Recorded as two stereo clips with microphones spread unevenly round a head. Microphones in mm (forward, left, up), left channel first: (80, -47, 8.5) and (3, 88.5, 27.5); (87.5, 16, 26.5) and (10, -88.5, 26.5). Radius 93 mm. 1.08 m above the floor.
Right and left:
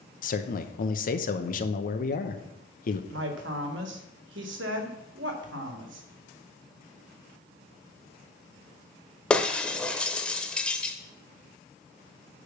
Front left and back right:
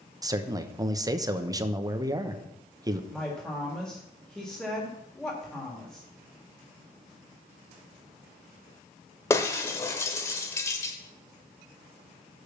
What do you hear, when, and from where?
0.2 s a man speaking: 65° right, 0.9 m
3.1 s a woman speaking: 140° left, 1.6 m
9.3 s breaking glass: 30° left, 0.8 m